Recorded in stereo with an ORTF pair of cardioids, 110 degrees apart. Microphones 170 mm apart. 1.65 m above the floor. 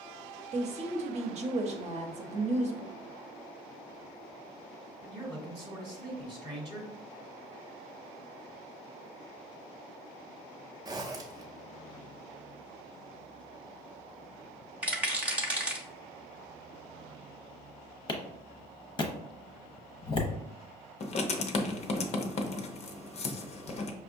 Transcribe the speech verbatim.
They seem to be Jewish lads of the newsboy. You're looking sort of sleepy, stranger.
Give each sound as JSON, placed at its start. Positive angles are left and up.
{"t": 0.5, "sound": "a woman speaking", "azimuth_deg": -40, "distance_m": 0.9}
{"t": 5.0, "sound": "a man speaking", "azimuth_deg": -20, "distance_m": 1.1}
{"t": 10.8, "sound": "a zipper", "azimuth_deg": -25, "distance_m": 0.7}
{"t": 14.8, "sound": "a rattle", "azimuth_deg": -10, "distance_m": 0.9}
{"t": 18.1, "sound": "a clap", "azimuth_deg": 25, "distance_m": 0.8}
{"t": 21.0, "sound": "writing", "azimuth_deg": 40, "distance_m": 0.6}